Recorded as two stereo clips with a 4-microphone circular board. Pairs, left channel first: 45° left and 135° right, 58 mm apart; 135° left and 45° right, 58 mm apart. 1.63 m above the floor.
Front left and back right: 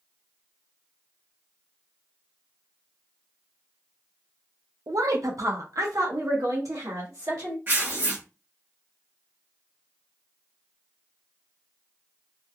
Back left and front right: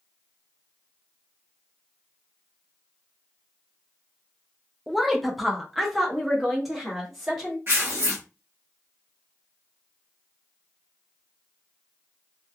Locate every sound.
4.9 s a woman speaking: 135° right, 0.5 m
7.7 s tearing paper: 90° right, 1.5 m